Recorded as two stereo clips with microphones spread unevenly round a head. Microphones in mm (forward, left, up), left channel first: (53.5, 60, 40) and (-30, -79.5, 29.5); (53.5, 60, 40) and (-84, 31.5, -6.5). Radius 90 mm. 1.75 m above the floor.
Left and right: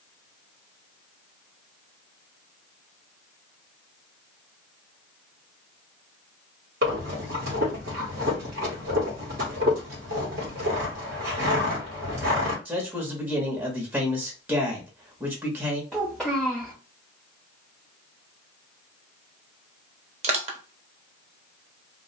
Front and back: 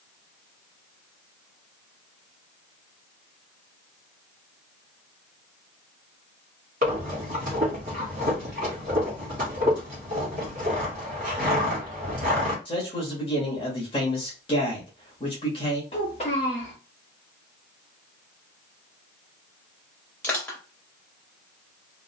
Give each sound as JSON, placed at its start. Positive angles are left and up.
{"t": 6.8, "sound": "breathing", "azimuth_deg": -120, "distance_m": 1.1}
{"t": 12.7, "sound": "a man speaking", "azimuth_deg": -40, "distance_m": 0.9}
{"t": 15.9, "sound": "a child speaking", "azimuth_deg": -30, "distance_m": 1.0}
{"t": 20.2, "sound": "crushing", "azimuth_deg": -70, "distance_m": 0.7}